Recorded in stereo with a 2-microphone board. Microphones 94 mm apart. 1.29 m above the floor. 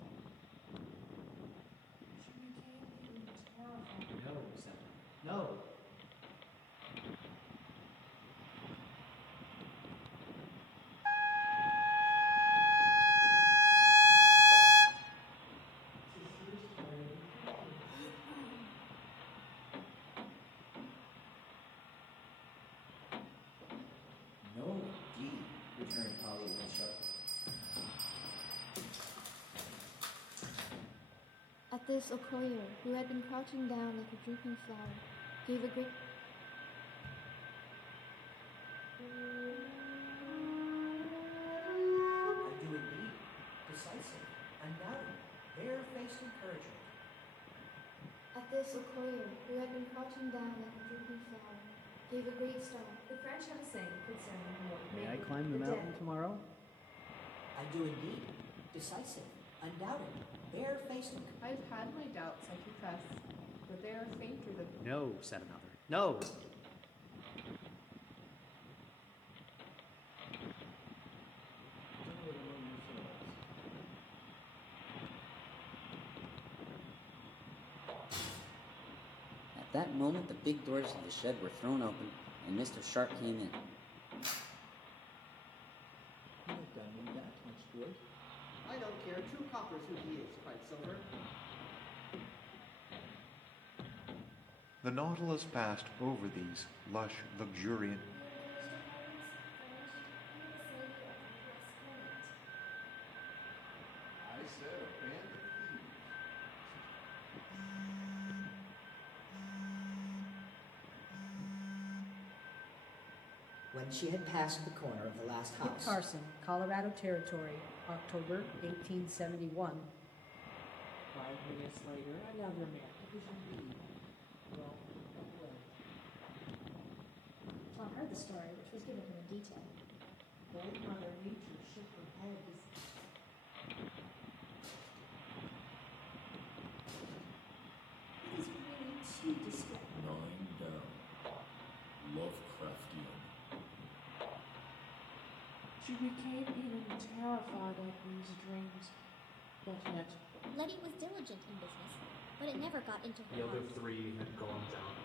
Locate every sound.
2.2 s a woman speaking: 75° right (ahead or behind), 4.5 m
4.1 s a man speaking: 70° right (ahead or behind), 9 m
11.1 s a trumpet: 35° right (ahead or behind), 0.5 m
16.1 s a woman speaking: 5° left (ahead or behind), 8 m
17.8 s throat clearing: 55° left (ahead or behind), 3 m
24.4 s a man speaking: 20° right (ahead or behind), 5.5 m
25.9 s a bell: 80° right, 2.5 m
28.8 s frying: 70° right (ahead or behind), 3 m
31.7 s a woman speaking: 55° left (ahead or behind), 0.6 m
34.9 s a thud: 35° right (ahead or behind), 2 m
39.0 s a flute: 60° right (ahead or behind), 8 m
42.4 s a man speaking: 20° right (ahead or behind), 2.5 m
48.3 s a woman speaking: 60° right (ahead or behind), 2.5 m
53.1 s a woman speaking: 20° right (ahead or behind), 4 m
54.9 s a man speaking: 5° right (ahead or behind), 0.5 m
57.5 s a man speaking: 65° right (ahead or behind), 2 m
61.4 s a woman speaking: 30° left (ahead or behind), 1.6 m
64.8 s a man speaking: 10° left (ahead or behind), 0.6 m
66.2 s dishes clattering: 5° left (ahead or behind), 2.5 m
72.0 s a man speaking: 25° left (ahead or behind), 3.5 m
78.1 s a rattle: 65° right (ahead or behind), 8 m
79.5 s a man speaking: 45° right (ahead or behind), 0.6 m
84.2 s a camera shutter: 80° right, 5.5 m
86.5 s a man speaking: 55° right (ahead or behind), 0.7 m
88.7 s a man speaking: 5° left (ahead or behind), 2 m
94.8 s a man speaking: 15° right (ahead or behind), 0.7 m
98.1 s a woman speaking: 75° right (ahead or behind), 7 m
104.2 s a man speaking: 40° right (ahead or behind), 4 m
107.5 s a phone buzzing: 60° left (ahead or behind), 1.5 m
113.7 s a man speaking: 65° right (ahead or behind), 1.6 m
115.6 s a woman speaking: 15° right (ahead or behind), 0.9 m
121.1 s a woman speaking: 65° left (ahead or behind), 0.8 m
123.0 s a woman speaking: 35° left (ahead or behind), 2.5 m
127.7 s a woman speaking: 75° left (ahead or behind), 1.3 m
130.5 s a woman speaking: 75° right (ahead or behind), 1.7 m
132.8 s a rattle: 70° right (ahead or behind), 2.5 m
138.2 s a woman speaking: 35° left (ahead or behind), 2 m
139.9 s a man speaking: 80° right, 1.4 m
145.8 s a woman speaking: 55° left (ahead or behind), 0.8 m
150.5 s a woman speaking: 60° right (ahead or behind), 0.6 m
153.3 s a man speaking: 25° left (ahead or behind), 1.7 m